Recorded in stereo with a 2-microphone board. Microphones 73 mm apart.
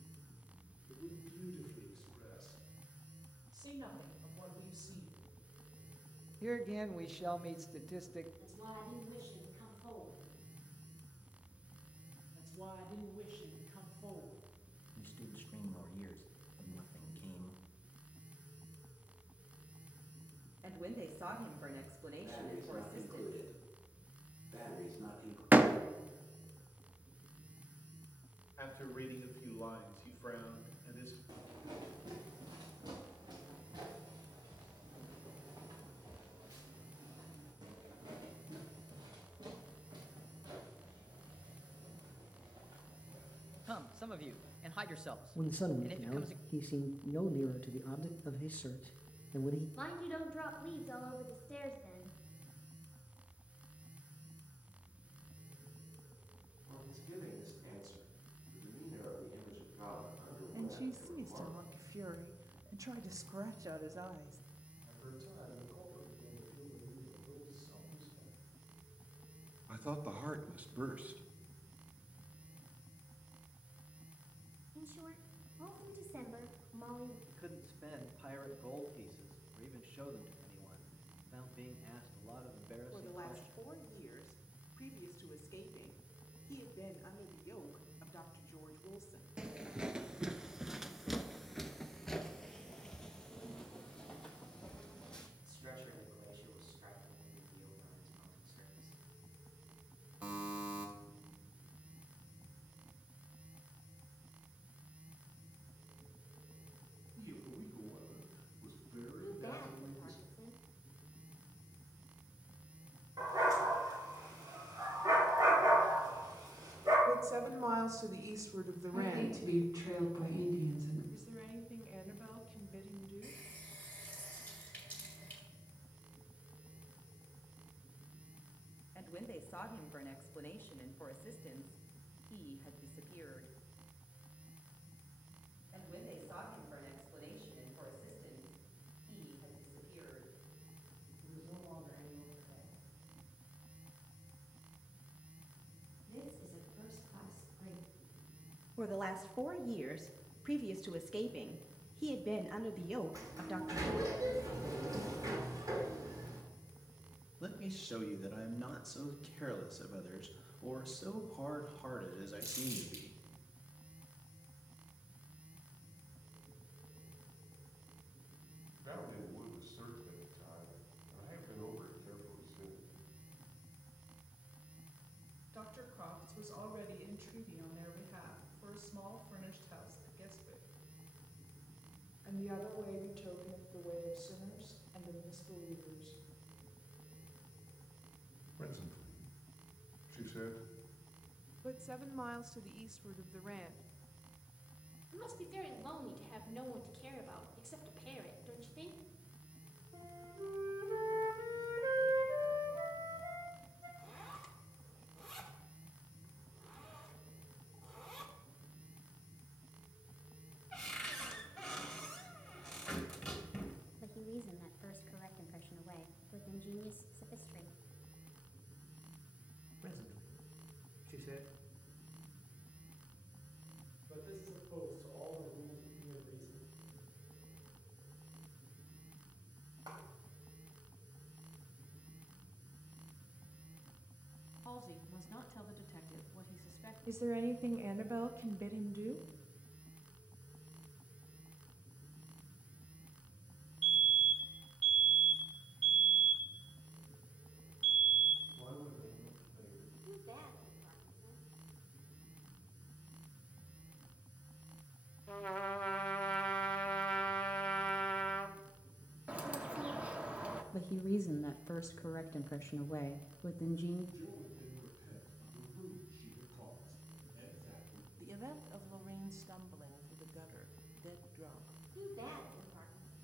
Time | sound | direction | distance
0.9 | a man speaking | 5° left (ahead or behind) | 2.5 m
3.5 | a woman speaking | 70° right (ahead or behind) | 3.5 m
6.4 | a man speaking | 5° right (ahead or behind) | 0.8 m
8.4 | a woman speaking | 55° right (ahead or behind) | 6.5 m
12.3 | a woman speaking | 25° right (ahead or behind) | 2.5 m
14.9 | a man speaking | 25° left (ahead or behind) | 1.3 m
20.6 | a woman speaking | 45° right (ahead or behind) | 1.4 m
22.2 | breathing | 50° right (ahead or behind) | 4.5 m
25.5 | a door slam | 25° right (ahead or behind) | 0.8 m
28.6 | a man speaking | 35° left (ahead or behind) | 2 m
31.3 | footsteps | 75° right (ahead or behind) | 3.5 m
37.6 | footsteps | 75° right (ahead or behind) | 3 m
43.7 | a man speaking | 10° right (ahead or behind) | 0.5 m
45.4 | a man speaking | 20° left (ahead or behind) | 0.6 m
49.8 | a woman speaking | 10° left (ahead or behind) | 1.5 m
56.7 | a man speaking | 55° right (ahead or behind) | 5.5 m
60.5 | a woman speaking | 50° right (ahead or behind) | 0.8 m
64.8 | a man speaking | 70° right (ahead or behind) | 4.5 m
69.7 | a man speaking | 20° right (ahead or behind) | 1.1 m
74.8 | a woman speaking | 25° right (ahead or behind) | 1.5 m
77.3 | a man speaking | 15° right (ahead or behind) | 1.3 m
82.9 | a woman speaking | 40° left (ahead or behind) | 1.4 m
89.4 | footsteps | 10° right (ahead or behind) | 1.0 m
95.5 | a man speaking | 75° right (ahead or behind) | 6 m
100.2 | a buzzer | 20° right (ahead or behind) | 2 m
107.2 | a man speaking | 55° right (ahead or behind) | 6 m
109.2 | a woman speaking | 45° left (ahead or behind) | 1.2 m
113.2 | a dog barking | 55° right (ahead or behind) | 4.5 m
117.1 | a woman speaking | 50° right (ahead or behind) | 1.9 m
118.9 | a woman speaking | 60° right (ahead or behind) | 6.5 m
121.1 | a woman speaking | 10° right (ahead or behind) | 1.5 m
123.2 | a running tap | 20° left (ahead or behind) | 2 m
128.9 | a woman speaking | 30° left (ahead or behind) | 1.0 m
135.7 | a woman speaking | 40° right (ahead or behind) | 4 m
141.2 | a man speaking | 80° right | 3.5 m
146.1 | a woman speaking | 60° right (ahead or behind) | 5 m
148.8 | a woman speaking | 5° right (ahead or behind) | 0.8 m
153.1 | a sliding door | 55° right (ahead or behind) | 2.5 m
157.4 | a man speaking | 5° left (ahead or behind) | 1.1 m
162.4 | crumpling | 50° right (ahead or behind) | 5.5 m
168.7 | a man speaking | 65° right (ahead or behind) | 3 m
175.5 | a woman speaking | 35° right (ahead or behind) | 3 m
182.2 | a woman speaking | 5° left (ahead or behind) | 2 m
188.6 | a man speaking | 35° left (ahead or behind) | 2 m
191.6 | a woman speaking | 10° right (ahead or behind) | 0.5 m
195.1 | a woman speaking | 5° left (ahead or behind) | 1.6 m
199.9 | a flute | 60° right (ahead or behind) | 1.9 m
204.0 | a zipper | 5° left (ahead or behind) | 1.6 m
210.7 | a cupboard door | 10° left (ahead or behind) | 1.6 m
214.0 | a woman speaking | 25° left (ahead or behind) | 0.7 m
219.8 | a man speaking | 30° right (ahead or behind) | 1.6 m
224.1 | a man speaking | 55° right (ahead or behind) | 4 m
229.9 | a clap | 80° right | 3.5 m
234.7 | a woman speaking | 40° left (ahead or behind) | 1.3 m
237.1 | a woman speaking | 35° right (ahead or behind) | 0.7 m
243.8 | a fire alarm | 10° left (ahead or behind) | 1.4 m
248.5 | a man speaking | 80° right | 4.5 m
250.1 | a woman speaking | 60° right (ahead or behind) | 1.8 m
255.3 | a trumpet | 15° left (ahead or behind) | 0.9 m
259.3 | a bird | 15° right (ahead or behind) | 0.9 m
260.7 | a woman speaking | 35° left (ahead or behind) | 0.5 m
264.1 | a man speaking | 50° right (ahead or behind) | 5 m
268.2 | a woman speaking | 40° right (ahead or behind) | 0.8 m
271.9 | a woman speaking | 60° right (ahead or behind) | 2 m